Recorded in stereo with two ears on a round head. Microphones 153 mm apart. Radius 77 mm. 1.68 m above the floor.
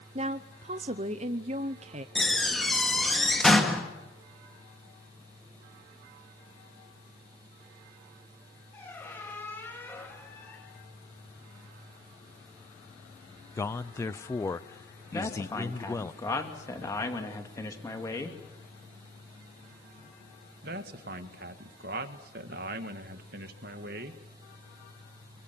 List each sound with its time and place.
0.1 s a woman speaking: 40° right (ahead or behind), 0.8 m
2.1 s a door slam: centre (ahead or behind), 2.0 m
8.7 s a squeak: 10° left (ahead or behind), 3 m
13.6 s a man speaking: 15° left (ahead or behind), 0.6 m
15.1 s a man speaking: 20° left (ahead or behind), 2.5 m
20.6 s a man speaking: 60° right (ahead or behind), 1.7 m